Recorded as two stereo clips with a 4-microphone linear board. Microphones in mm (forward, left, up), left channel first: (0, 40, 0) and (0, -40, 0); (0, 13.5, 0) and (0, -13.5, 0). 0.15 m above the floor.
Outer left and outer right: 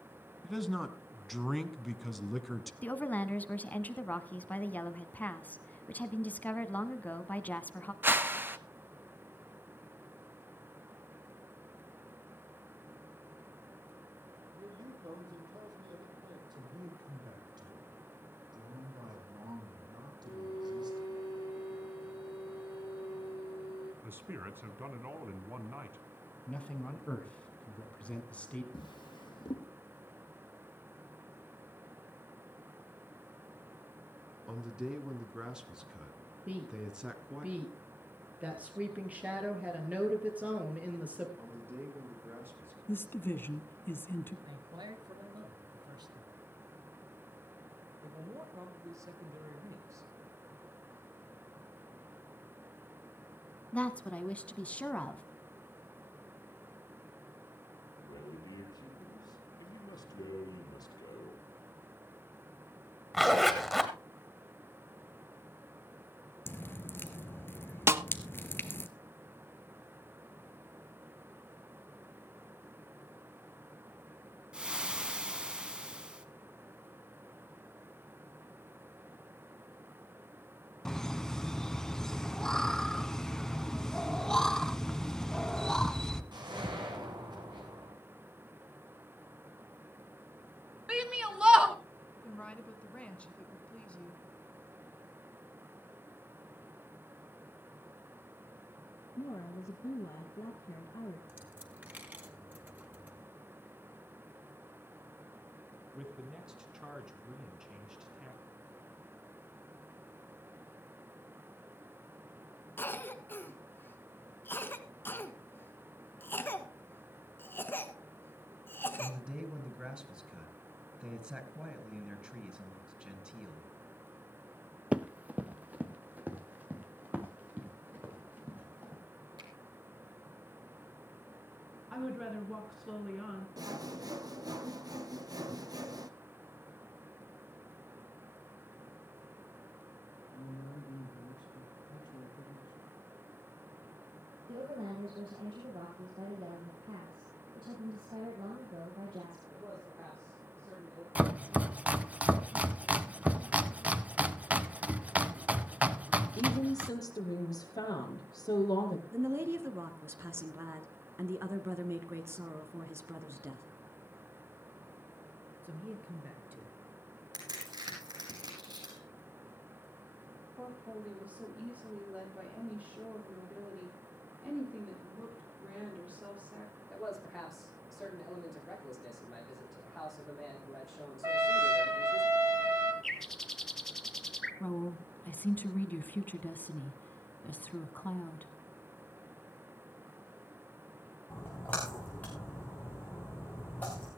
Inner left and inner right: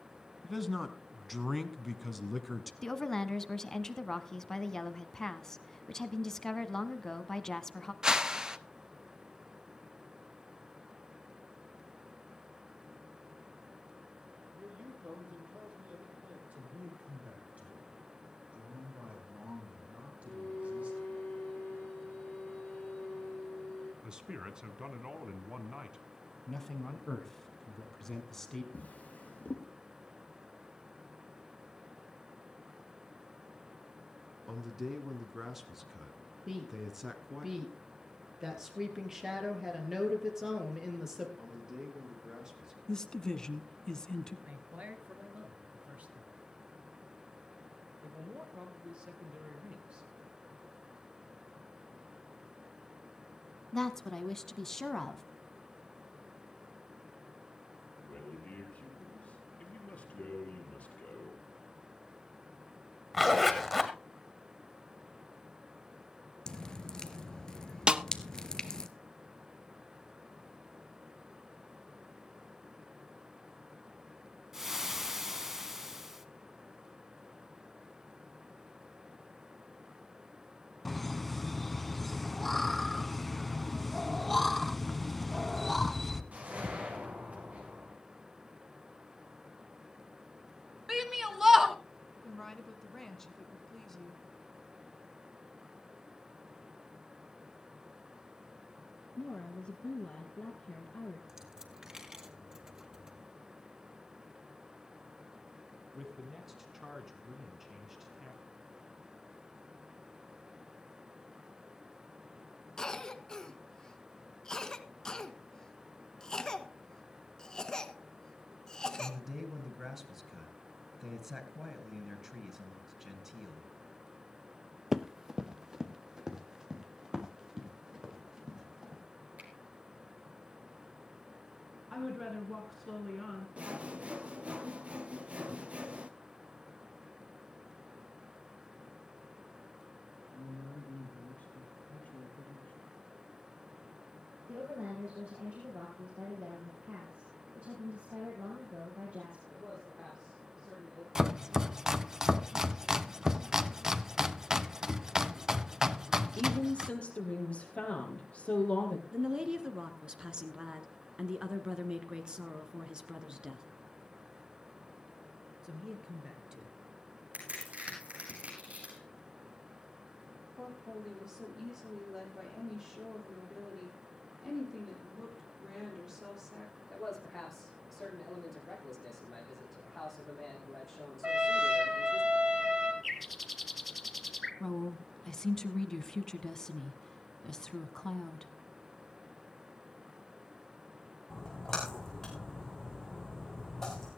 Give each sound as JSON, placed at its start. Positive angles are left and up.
{"t": 0.4, "sound": "a man speaking", "side_deg": 0, "distance_m": 1.3}
{"t": 2.8, "sound": "a woman speaking", "side_deg": 20, "distance_m": 1.1}
{"t": 8.0, "sound": "a whoosh", "side_deg": -25, "distance_m": 0.7}
{"t": 14.6, "sound": "a man speaking", "side_deg": -55, "distance_m": 5.0}
{"t": 16.5, "sound": "a man speaking", "side_deg": -65, "distance_m": 6.5}
{"t": 20.2, "sound": "a violin", "side_deg": 70, "distance_m": 4.0}
{"t": 24.0, "sound": "a man speaking", "side_deg": -25, "distance_m": 1.1}
{"t": 26.5, "sound": "a man speaking", "side_deg": 15, "distance_m": 1.6}
{"t": 28.7, "sound": "a drawer", "side_deg": 80, "distance_m": 3.0}
{"t": 34.5, "sound": "a man speaking", "side_deg": -10, "distance_m": 1.6}
{"t": 36.5, "sound": "a woman speaking", "side_deg": -20, "distance_m": 4.0}
{"t": 41.4, "sound": "a man speaking", "side_deg": -25, "distance_m": 4.0}
{"t": 42.9, "sound": "a man speaking", "side_deg": 25, "distance_m": 1.2}
{"t": 44.5, "sound": "a man speaking", "side_deg": -60, "distance_m": 2.5}
{"t": 48.0, "sound": "a man speaking", "side_deg": -40, "distance_m": 3.5}
{"t": 53.7, "sound": "a woman speaking", "side_deg": 15, "distance_m": 1.1}
{"t": 58.0, "sound": "a man speaking", "side_deg": 60, "distance_m": 4.5}
{"t": 63.1, "sound": "a zipper", "side_deg": 0, "distance_m": 1.9}
{"t": 66.5, "sound": "dripping", "side_deg": 30, "distance_m": 1.1}
{"t": 67.9, "sound": "a snare drum", "side_deg": -30, "distance_m": 0.6}
{"t": 74.5, "sound": "frying", "side_deg": -10, "distance_m": 1.1}
{"t": 80.8, "sound": "laughter", "side_deg": 5, "distance_m": 1.3}
{"t": 86.3, "sound": "a whoosh", "side_deg": -65, "distance_m": 3.0}
{"t": 90.9, "sound": "a shout", "side_deg": -10, "distance_m": 1.9}
{"t": 92.2, "sound": "a woman speaking", "side_deg": 15, "distance_m": 1.4}
{"t": 99.2, "sound": "a woman speaking", "side_deg": 50, "distance_m": 1.8}
{"t": 101.3, "sound": "a dropped coin", "side_deg": -25, "distance_m": 1.8}
{"t": 105.9, "sound": "a man speaking", "side_deg": -10, "distance_m": 1.4}
{"t": 112.8, "sound": "a cough", "side_deg": 25, "distance_m": 1.6}
{"t": 119.0, "sound": "a man speaking", "side_deg": -15, "distance_m": 2.5}
{"t": 124.9, "sound": "running footsteps", "side_deg": -15, "distance_m": 0.6}
{"t": 129.4, "sound": "a finger snap", "side_deg": -70, "distance_m": 3.5}
{"t": 131.9, "sound": "a woman speaking", "side_deg": -5, "distance_m": 2.5}
{"t": 133.6, "sound": "sawing", "side_deg": -50, "distance_m": 0.9}
{"t": 140.3, "sound": "a man speaking", "side_deg": 70, "distance_m": 4.0}
{"t": 144.5, "sound": "a woman speaking", "side_deg": -75, "distance_m": 5.0}
{"t": 149.5, "sound": "a man speaking", "side_deg": -30, "distance_m": 5.5}
{"t": 151.2, "sound": "chopping", "side_deg": -20, "distance_m": 0.7}
{"t": 156.4, "sound": "a woman speaking", "side_deg": 55, "distance_m": 4.0}
{"t": 159.1, "sound": "a woman speaking", "side_deg": -30, "distance_m": 1.7}
{"t": 165.6, "sound": "a man speaking", "side_deg": -25, "distance_m": 3.0}
{"t": 167.3, "sound": "a crack", "side_deg": -65, "distance_m": 8.5}
{"t": 170.6, "sound": "a woman speaking", "side_deg": -20, "distance_m": 7.5}
{"t": 176.9, "sound": "a man speaking", "side_deg": 0, "distance_m": 9.0}
{"t": 181.2, "sound": "a trumpet", "side_deg": -35, "distance_m": 2.5}
{"t": 183.0, "sound": "a bird", "side_deg": 5, "distance_m": 1.7}
{"t": 184.6, "sound": "a woman speaking", "side_deg": 25, "distance_m": 1.2}
{"t": 191.3, "sound": "a splash", "side_deg": 20, "distance_m": 6.5}